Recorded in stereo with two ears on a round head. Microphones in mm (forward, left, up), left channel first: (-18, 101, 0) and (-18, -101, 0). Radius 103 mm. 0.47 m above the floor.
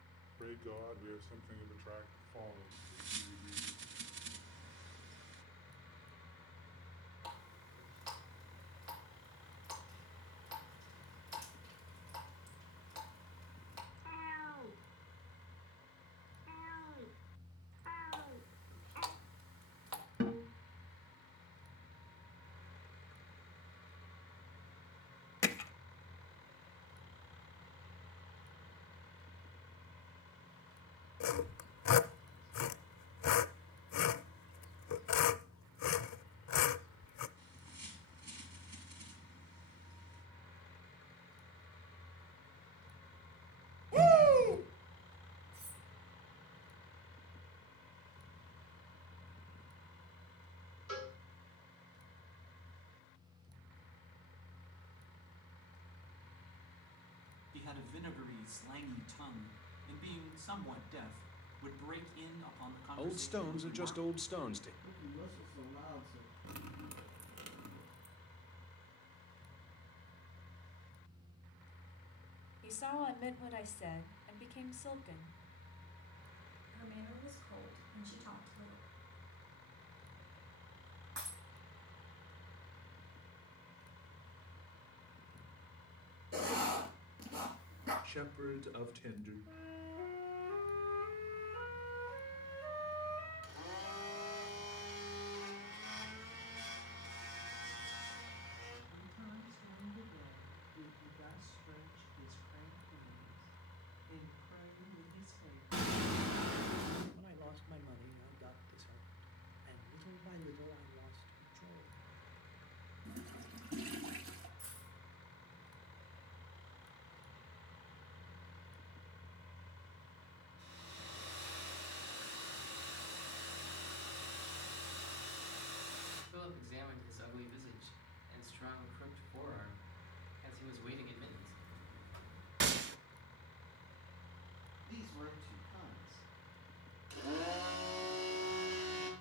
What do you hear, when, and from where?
0.4 s a man speaking: 35° right (ahead or behind), 1.0 m; by 3.7 s 30° right (ahead or behind), 2.5 m
2.7 s a bird: 55° right (ahead or behind), 0.6 m
7.2 s a running tap: 80° right, 4 m
13.9 s a cat meowing: 50° right (ahead or behind), 1.3 m
18.1 s a running tap: 65° right (ahead or behind), 1.5 m
20.2 s a guitar: 50° right (ahead or behind), 1.9 m
25.4 s hammering: 15° left (ahead or behind), 0.6 m
31.2 s sawing: 80° left, 0.6 m
37.4 s a bird: 85° right, 4.5 m
43.9 s a shout: 40° right (ahead or behind), 2.5 m
45.5 s cutlery clinking: 50° right (ahead or behind), 3 m
50.9 s a cowbell: 65° right (ahead or behind), 3.5 m
57.5 s a man speaking: 65° right (ahead or behind), 3 m
63.0 s a man speaking: centre (ahead or behind), 0.7 m
64.8 s a man speaking: 50° right (ahead or behind), 6.5 m
66.4 s dripping: 75° right (ahead or behind), 1.2 m
72.6 s a woman speaking: 30° left (ahead or behind), 1.0 m
76.7 s a woman speaking: 65° right (ahead or behind), 4.5 m
81.2 s breaking glass: 50° right (ahead or behind), 7 m
86.3 s writing: 40° right (ahead or behind), 3.5 m
88.0 s a man speaking: 45° right (ahead or behind), 1.4 m
89.5 s a flute: 85° right, 4.5 m
93.4 s a blender: 55° right (ahead or behind), 3.5 m
98.9 s a woman speaking: 65° right (ahead or behind), 3 m
105.7 s an explosion: 70° right (ahead or behind), 4.5 m
107.1 s a man speaking: 50° right (ahead or behind), 1.3 m
113.0 s a toilet flushing: 60° right (ahead or behind), 0.8 m
114.6 s a dropped coin: 50° right (ahead or behind), 5.5 m
120.6 s a hair dryer: 45° right (ahead or behind), 4.5 m
126.3 s a man speaking: 60° right (ahead or behind), 4 m
131.2 s a buzzer: 55° right (ahead or behind), 1.3 m
132.6 s a gunshot: 50° right (ahead or behind), 0.5 m
134.9 s a man speaking: 70° right (ahead or behind), 3 m
137.1 s a blender: 70° right (ahead or behind), 4.5 m